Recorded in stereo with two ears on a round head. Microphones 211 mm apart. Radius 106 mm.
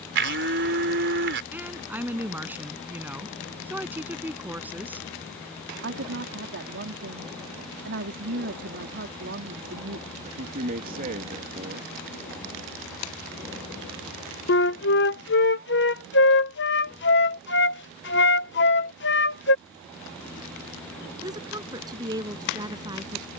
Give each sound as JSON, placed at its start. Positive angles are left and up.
{"t": 0.1, "sound": "a blender", "side_deg": -50}
{"t": 1.5, "sound": "a woman speaking", "side_deg": -10}
{"t": 5.8, "sound": "a woman speaking", "side_deg": -50}
{"t": 10.2, "sound": "a man speaking", "side_deg": -35}
{"t": 14.5, "sound": "a flute", "side_deg": 50}
{"t": 21.2, "sound": "a woman speaking", "side_deg": -15}